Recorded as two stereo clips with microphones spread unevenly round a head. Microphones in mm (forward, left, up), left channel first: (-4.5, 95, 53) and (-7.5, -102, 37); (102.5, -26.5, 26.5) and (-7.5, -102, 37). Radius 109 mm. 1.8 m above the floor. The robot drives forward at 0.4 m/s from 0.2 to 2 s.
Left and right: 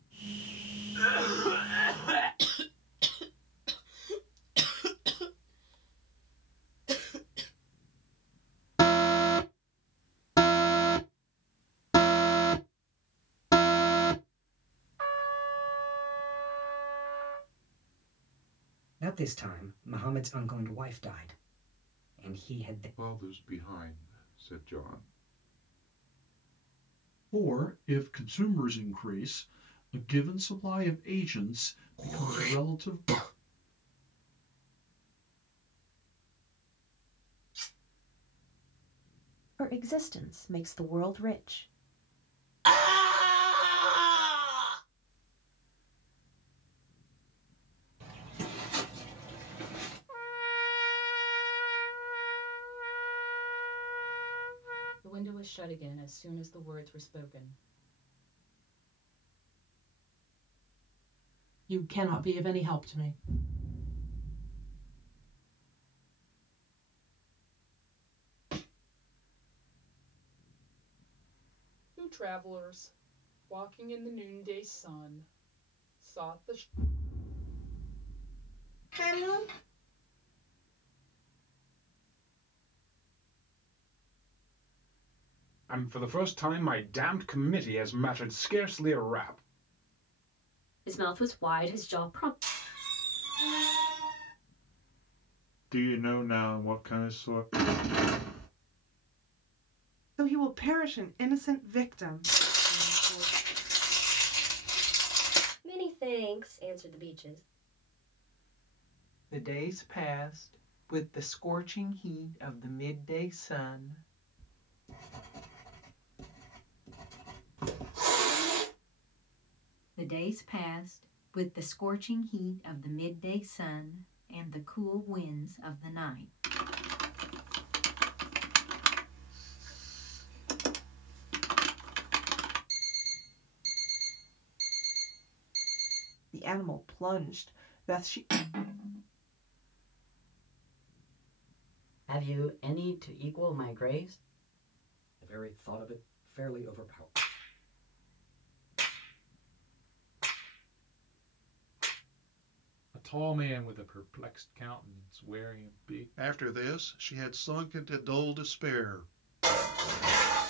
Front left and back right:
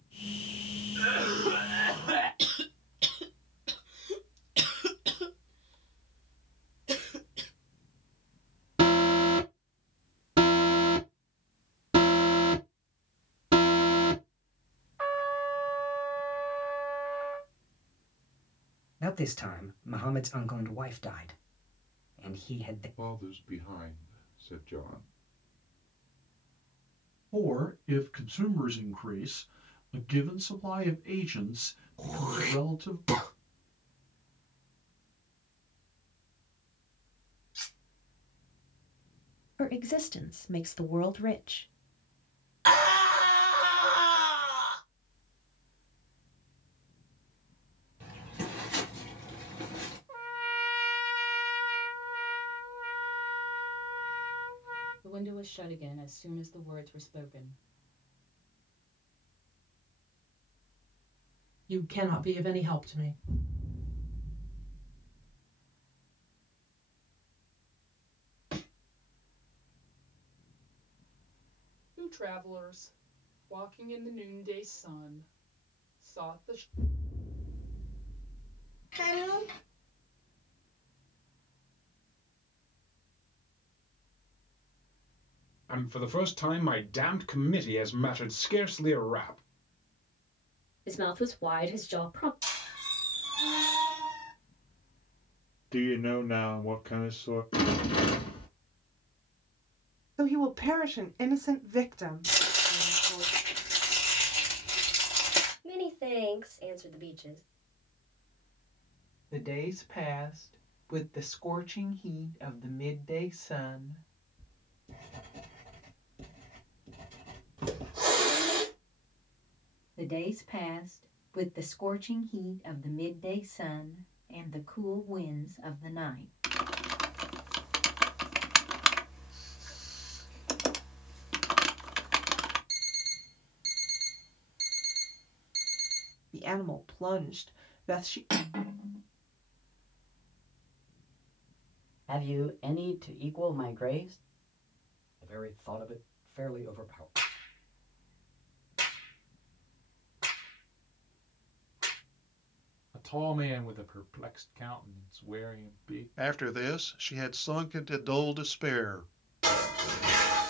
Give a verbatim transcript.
At this time, Muhammad's uncle and wife died, and he had... Father's behind, said John. Or, if consumers increase, a given supply of agents becomes a relative... Her existence makes the world rich. The window was shut again as soon as the words were spoken. You cannot be of any help to me. Two travelers, walking in the noonday sun, sought the... Sh Hello? And for the first time, my damned committee has mattered scarcely a rap. His mouth was wide, his jaw prompt. Do you know now what kind of sort? So he will perish an innocent victim. Many thanks, answered the beeches. The days passed with the scorching heat of the midday sun. The days passed with the scorching heat of the midday sun and the cool winds of the night. The animal plunged. Bathsheba. Have you any to equal my grace? The very thought of it fairly overpowered. A tall man with a perplexed countenance, wearing a big... After this, she had sunk into dull despair.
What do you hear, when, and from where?
0.9 s a cough: 165° left, 0.8 m; by 2.3 s 170° left, 1.2 m
2.4 s a cough: 165° right, 0.8 m
8.8 s an alarm: 165° left, 0.8 m
15.0 s a trumpet: 75° right, 0.5 m
19.0 s a man speaking: 40° right, 0.7 m
23.0 s a man speaking: 75° left, 0.9 m
27.3 s a man speaking: 130° left, 1.6 m
32.0 s throat clearing: 90° right, 1.8 m
37.5 s cutlery clinking: 45° right, 1.0 m
39.6 s a woman speaking: 15° left, 0.6 m
42.6 s a scream: 155° right, 1.7 m
48.0 s footsteps: 100° right, 1.9 m; by 50.0 s 20° left, 1.8 m
50.1 s a trumpet: 155° left, 0.5 m
55.0 s a woman speaking: 150° left, 1.3 m
61.7 s a woman speaking: 160° right, 1.7 m
63.2 s an explosion: 170° left, 1.7 m
68.5 s a thud: 145° right, 1.9 m
72.0 s a woman speaking: 160° right, 1.5 m
76.7 s an explosion: 95° left, 0.7 m
78.9 s a child speaking: 45° left, 1.2 m
85.7 s a man speaking: 25° left, 0.7 m
90.9 s a woman speaking: 80° left, 0.9 m
92.4 s a squeak: 110° right, 1.5 m
95.7 s a man speaking: 95° left, 0.6 m
97.5 s a rattle: 10° left, 1.2 m
100.2 s a woman speaking: 100° right, 0.8 m
102.2 s chopping: 150° left, 1.4 m
105.6 s a woman speaking: 165° right, 1.5 m
109.3 s a woman speaking: 120° left, 1.1 m
114.4 s writing: 160° left, 0.9 m
117.6 s a hiss: 90° right, 1.0 m
120.0 s a woman speaking: 110° left, 1.0 m
126.4 s typing on a keyboard: 60° right, 0.6 m
132.7 s an alarm clock: 75° right, 1.2 m
136.3 s a woman speaking: 145° left, 0.5 m
138.3 s cutlery clinking: 115° right, 1.2 m
142.1 s a man speaking: 130° left, 1.4 m
145.2 s a man speaking: 130° left, 1.6 m
147.2 s a crack: 160° right, 1.0 m
152.9 s a man speaking: 85° right, 1.2 m
156.2 s a man speaking: 55° right, 0.6 m
159.4 s dishes clattering: 165° right, 1.5 m